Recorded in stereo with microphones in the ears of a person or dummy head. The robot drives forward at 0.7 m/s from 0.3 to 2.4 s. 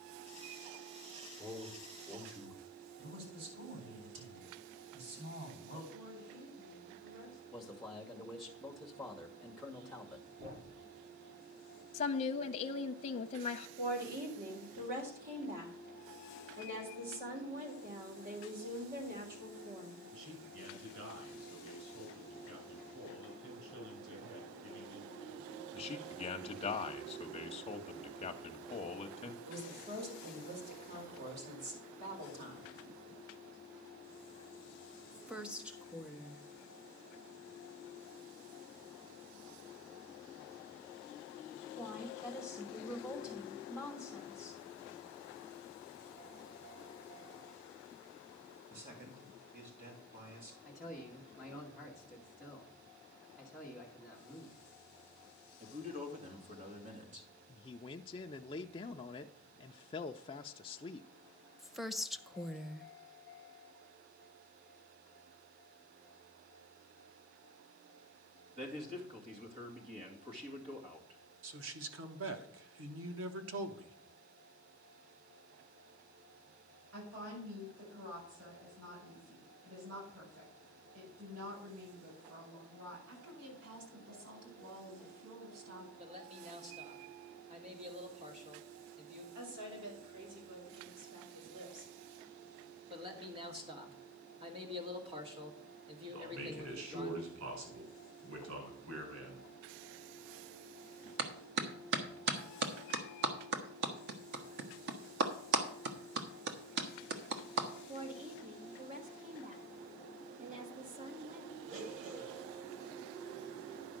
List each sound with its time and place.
1.4 s a man speaking: 35° right (ahead or behind), 3.5 m; by 2.6 s 30° right (ahead or behind), 4 m
3.0 s a man speaking: 70° right (ahead or behind), 7 m
5.9 s a woman speaking: 80° right, 5 m
7.5 s a man speaking: centre (ahead or behind), 2 m
10.4 s a thud: 65° right (ahead or behind), 5 m
11.9 s a woman speaking: 45° left (ahead or behind), 0.6 m
13.8 s a woman speaking: 55° right (ahead or behind), 3 m
20.1 s a man speaking: 75° right (ahead or behind), 4.5 m
25.7 s a man speaking: 30° left (ahead or behind), 1.2 m
29.4 s a woman speaking: 55° right (ahead or behind), 4.5 m
35.1 s a woman speaking: 10° right (ahead or behind), 1.2 m
41.8 s a woman speaking: 10° right (ahead or behind), 3 m
48.7 s a man speaking: 50° right (ahead or behind), 3.5 m
50.6 s a man speaking: 5° right (ahead or behind), 1.4 m
55.6 s a man speaking: 40° right (ahead or behind), 2.5 m
57.5 s a man speaking: 25° left (ahead or behind), 0.5 m
61.6 s a woman speaking: 5° left (ahead or behind), 0.5 m
68.5 s a man speaking: 30° right (ahead or behind), 2 m
71.4 s a man speaking: 65° right (ahead or behind), 1.0 m
76.9 s a woman speaking: 85° right, 7 m
83.1 s a woman speaking: 75° right (ahead or behind), 4.5 m
86.0 s a man speaking: 40° right (ahead or behind), 2.5 m
89.3 s a woman speaking: 65° right (ahead or behind), 4.5 m
92.9 s a man speaking: 35° right (ahead or behind), 2 m
96.1 s a man speaking: 75° right (ahead or behind), 5.5 m
101.2 s a clap: 65° right (ahead or behind), 1.1 m
107.9 s a woman speaking: 45° right (ahead or behind), 1.6 m
111.7 s a blender: 70° right (ahead or behind), 2 m